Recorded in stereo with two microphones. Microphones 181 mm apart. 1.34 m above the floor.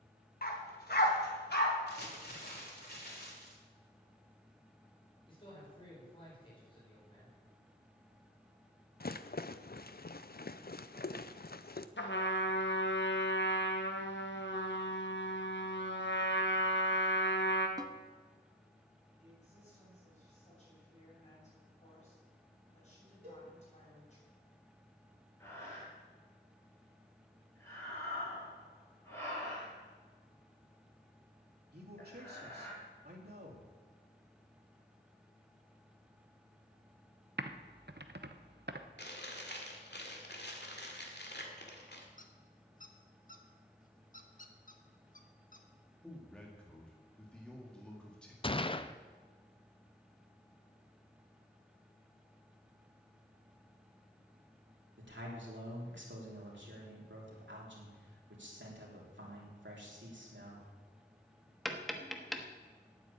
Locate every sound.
0.4 s a dog barking: 55° left (ahead or behind), 1.7 m; by 1.8 s 65° left (ahead or behind), 3 m
1.9 s crumpling: 60° left (ahead or behind), 3.5 m
5.3 s a man speaking: 25° left (ahead or behind), 7 m
9.0 s a rattle: 55° left (ahead or behind), 0.5 m
12.0 s a trumpet: 75° left (ahead or behind), 1.4 m
17.8 s a snare drum: 20° right (ahead or behind), 0.8 m
19.2 s a woman speaking: 40° left (ahead or behind), 7 m
23.2 s a cowbell: 55° right (ahead or behind), 3.5 m
25.4 s breathing: 15° left (ahead or behind), 5 m
31.7 s a man speaking: 60° right (ahead or behind), 3 m
37.4 s typing on a keyboard: 65° right (ahead or behind), 0.8 m
39.0 s chewing: 65° left (ahead or behind), 1.8 m
42.2 s a squeak: 45° left (ahead or behind), 1.0 m
46.0 s a man speaking: 5° left (ahead or behind), 1.9 m
48.4 s a gunshot: 30° left (ahead or behind), 0.6 m
55.0 s a man speaking: 80° right, 3.5 m
61.6 s tapping: centre (ahead or behind), 1.2 m